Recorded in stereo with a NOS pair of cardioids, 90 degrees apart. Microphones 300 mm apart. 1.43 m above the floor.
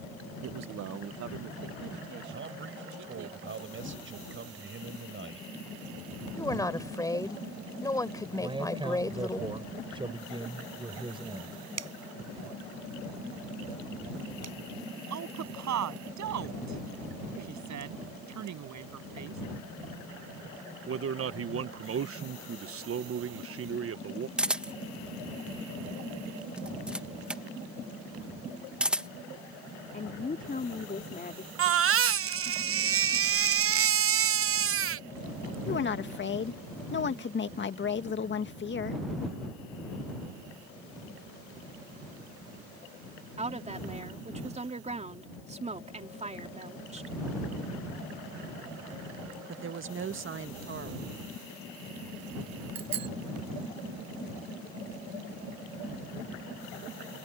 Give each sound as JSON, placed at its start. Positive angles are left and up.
{"t": 0.4, "sound": "a man speaking", "azimuth_deg": -60}
{"t": 2.3, "sound": "a man speaking", "azimuth_deg": -40}
{"t": 6.4, "sound": "a woman speaking", "azimuth_deg": 10}
{"t": 8.4, "sound": "a man speaking", "azimuth_deg": -15}
{"t": 11.8, "sound": "a finger snap", "azimuth_deg": -55}
{"t": 15.1, "sound": "a woman speaking", "azimuth_deg": -70}
{"t": 20.9, "sound": "a man speaking", "azimuth_deg": -50}
{"t": 24.4, "sound": "a camera shutter", "azimuth_deg": -5}
{"t": 29.9, "sound": "a woman speaking", "azimuth_deg": 25}
{"t": 31.6, "sound": "a baby crying", "azimuth_deg": -50}
{"t": 35.7, "sound": "a woman speaking", "azimuth_deg": 40}
{"t": 43.4, "sound": "a woman speaking", "azimuth_deg": -20}
{"t": 49.5, "sound": "a woman speaking", "azimuth_deg": -40}
{"t": 52.8, "sound": "a bicycle bell", "azimuth_deg": -60}